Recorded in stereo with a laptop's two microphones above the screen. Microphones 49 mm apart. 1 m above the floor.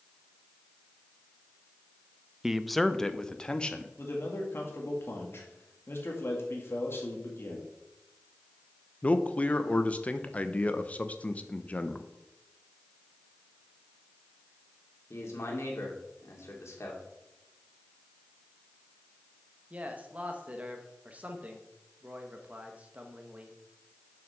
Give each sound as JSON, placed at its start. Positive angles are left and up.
{"t": 2.4, "sound": "a man speaking", "side_deg": -10, "distance_m": 0.6}
{"t": 4.0, "sound": "a man speaking", "side_deg": 55, "distance_m": 2.0}
{"t": 9.0, "sound": "a man speaking", "side_deg": 30, "distance_m": 0.7}
{"t": 15.1, "sound": "a man speaking", "side_deg": 75, "distance_m": 2.5}
{"t": 19.7, "sound": "a man speaking", "side_deg": -30, "distance_m": 1.2}